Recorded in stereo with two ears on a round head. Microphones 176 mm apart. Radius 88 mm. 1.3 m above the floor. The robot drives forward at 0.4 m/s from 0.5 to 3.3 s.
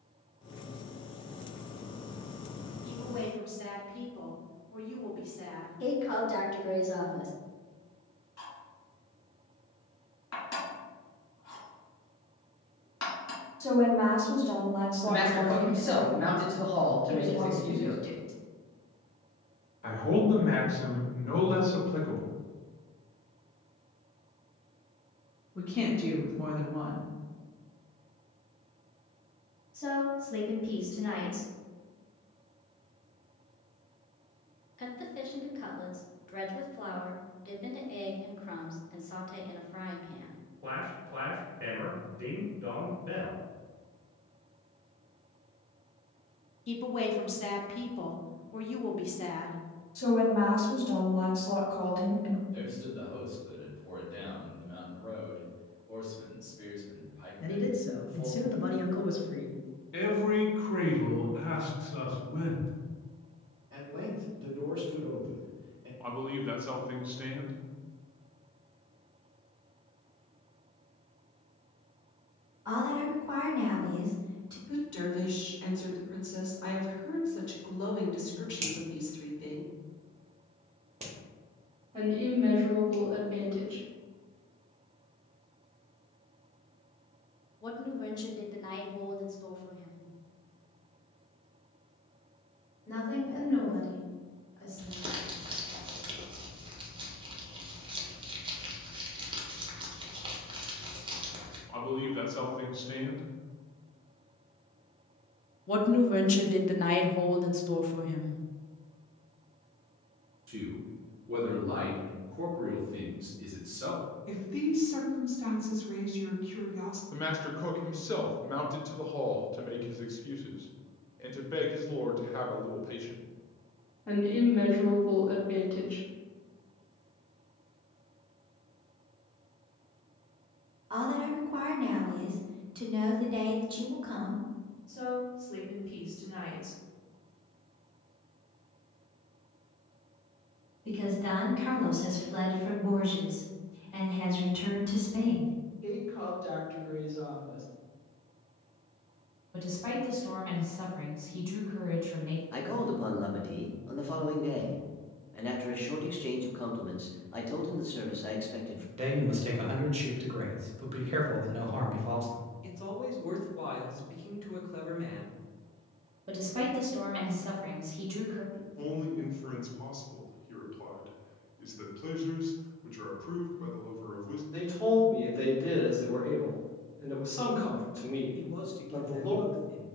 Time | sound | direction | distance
2.8 | a woman speaking | 50° left (ahead or behind) | 1.0 m
5.8 | a woman speaking | 80° left | 1.3 m
8.4 | cutlery clinking | 20° left (ahead or behind) | 1.6 m
13.6 | a woman speaking | 15° left (ahead or behind) | 1.4 m
15.1 | a man speaking | 10° left (ahead or behind) | 0.9 m
17.1 | a woman speaking | 70° left (ahead or behind) | 0.8 m
19.8 | a man speaking | 35° left (ahead or behind) | 1.3 m
25.6 | a woman speaking | 10° left (ahead or behind) | 0.7 m
29.7 | a woman speaking | 20° left (ahead or behind) | 1.2 m
34.8 | a woman speaking | 40° left (ahead or behind) | 1.0 m
40.6 | a man speaking | 15° right (ahead or behind) | 1.8 m
46.7 | a woman speaking | 30° left (ahead or behind) | 0.5 m
50.0 | a woman speaking | 70° left (ahead or behind) | 2.0 m
52.5 | a man speaking | 40° left (ahead or behind) | 1.6 m
57.4 | a man speaking | 65° left (ahead or behind) | 0.9 m
59.9 | a man speaking | 55° left (ahead or behind) | 1.2 m
63.7 | a man speaking | 25° right (ahead or behind) | 1.5 m
66.0 | a man speaking | 5° right (ahead or behind) | 0.6 m
72.7 | a woman speaking | 20° right (ahead or behind) | 1.9 m
74.7 | a woman speaking | 60° left (ahead or behind) | 1.8 m
78.6 | a finger snap | 30° right (ahead or behind) | 0.8 m
81.9 | a woman speaking | 25° right (ahead or behind) | 1.4 m
87.6 | a woman speaking | 20° left (ahead or behind) | 0.6 m
92.9 | a woman speaking | 15° left (ahead or behind) | 1.8 m
94.8 | crumpling | 25° right (ahead or behind) | 0.6 m
101.7 | a man speaking | 20° left (ahead or behind) | 0.8 m
105.7 | a woman speaking | 40° left (ahead or behind) | 0.5 m
110.5 | a man speaking | 45° right (ahead or behind) | 1.3 m
114.3 | a woman speaking | 30° left (ahead or behind) | 1.3 m
117.1 | a man speaking | 15° left (ahead or behind) | 0.5 m
124.1 | a woman speaking | 10° left (ahead or behind) | 1.1 m
130.9 | a woman speaking | 25° right (ahead or behind) | 0.8 m
134.9 | a woman speaking | 75° left (ahead or behind) | 1.5 m
140.8 | a woman speaking | 30° left (ahead or behind) | 1.5 m
145.8 | a woman speaking | 15° left (ahead or behind) | 1.7 m
149.5 | a woman speaking | 15° right (ahead or behind) | 2.0 m
152.5 | a man speaking | 10° left (ahead or behind) | 0.6 m
159.0 | a man speaking | 30° right (ahead or behind) | 0.7 m
162.6 | a man speaking | 35° left (ahead or behind) | 1.0 m
166.3 | a woman speaking | 30° right (ahead or behind) | 0.8 m
168.5 | a man speaking | 45° left (ahead or behind) | 1.0 m
174.5 | a man speaking | 15° left (ahead or behind) | 1.4 m
178.3 | a man speaking | 70° left (ahead or behind) | 1.0 m